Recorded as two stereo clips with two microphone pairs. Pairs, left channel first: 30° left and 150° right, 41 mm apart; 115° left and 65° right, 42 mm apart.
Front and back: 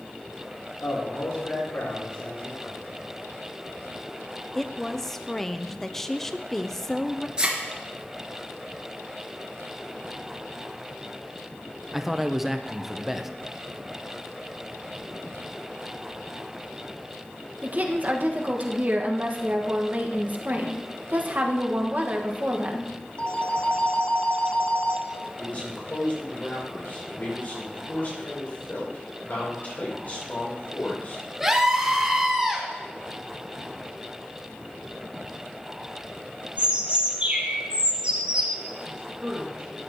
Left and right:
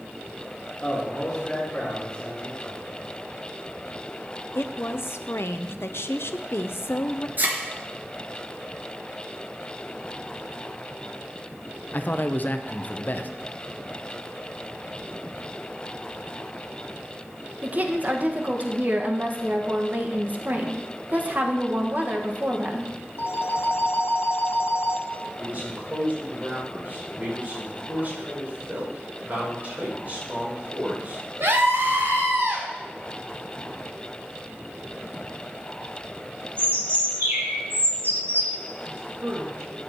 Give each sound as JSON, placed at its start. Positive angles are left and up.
{"t": 0.8, "sound": "a man speaking", "azimuth_deg": 35, "distance_m": 3.0}
{"t": 4.5, "sound": "a woman speaking", "azimuth_deg": 115, "distance_m": 0.7}
{"t": 7.4, "sound": "a thud", "azimuth_deg": -85, "distance_m": 3.0}
{"t": 11.9, "sound": "a man speaking", "azimuth_deg": 130, "distance_m": 0.7}
{"t": 17.6, "sound": "a woman speaking", "azimuth_deg": -105, "distance_m": 1.4}
{"t": 23.2, "sound": "a phone ringing", "azimuth_deg": 90, "distance_m": 1.3}
{"t": 25.4, "sound": "a man speaking", "azimuth_deg": -15, "distance_m": 5.5}
{"t": 31.4, "sound": "a scream", "azimuth_deg": -65, "distance_m": 3.5}
{"t": 36.6, "sound": "a bird", "azimuth_deg": -85, "distance_m": 6.0}
{"t": 38.9, "sound": "a woman speaking", "azimuth_deg": -90, "distance_m": 2.0}